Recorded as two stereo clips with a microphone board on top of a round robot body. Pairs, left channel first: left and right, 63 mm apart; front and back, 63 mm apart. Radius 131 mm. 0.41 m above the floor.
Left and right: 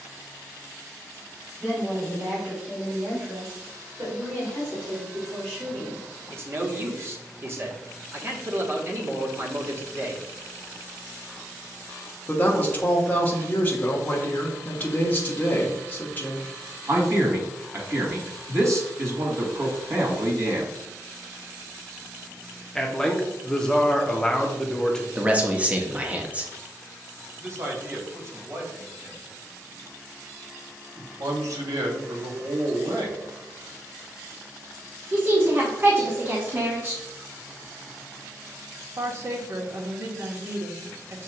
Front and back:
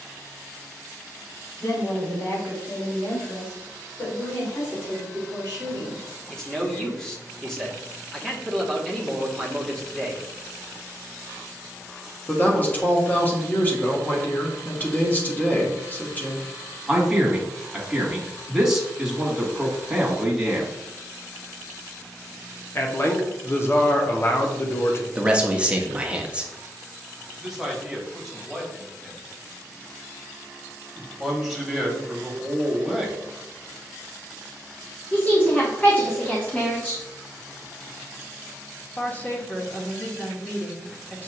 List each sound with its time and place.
1.6 s a woman speaking: 10° right, 1.4 m; by 6.0 s 40° right, 3 m
6.3 s a man speaking: 75° right, 1.3 m
12.3 s a woman speaking: 45° left, 1.1 m
16.9 s a man speaking: 100° right, 1.6 m
22.8 s a man speaking: 15° left, 0.9 m
25.1 s a man speaking: 130° right, 0.9 m
27.4 s a man speaking: 95° right, 1.6 m
31.0 s a man speaking: 90° right, 1.5 m
35.1 s a woman speaking: 55° right, 1.3 m
39.0 s a woman speaking: 55° right, 1.2 m